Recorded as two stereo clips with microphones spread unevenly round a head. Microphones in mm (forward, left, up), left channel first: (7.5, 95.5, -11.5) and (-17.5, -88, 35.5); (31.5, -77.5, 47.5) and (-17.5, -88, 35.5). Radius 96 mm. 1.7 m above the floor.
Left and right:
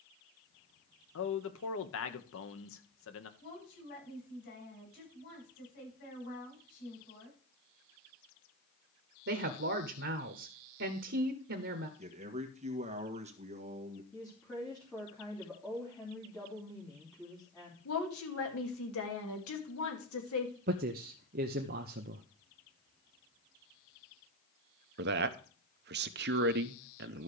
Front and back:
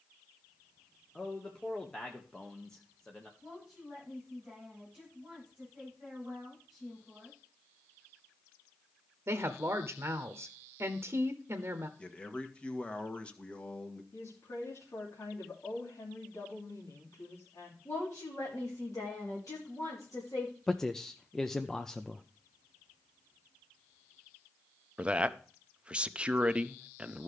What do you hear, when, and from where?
1.1 s a man speaking: 95° left, 1.2 m
3.4 s a woman speaking: 110° left, 8 m
9.3 s a woman speaking: 125° right, 1.0 m
12.0 s a man speaking: 50° right, 1.5 m
14.1 s a woman speaking: 5° right, 3 m
17.9 s a woman speaking: 65° left, 2.5 m
20.7 s a man speaking: 65° right, 0.7 m
25.0 s a man speaking: 95° right, 0.7 m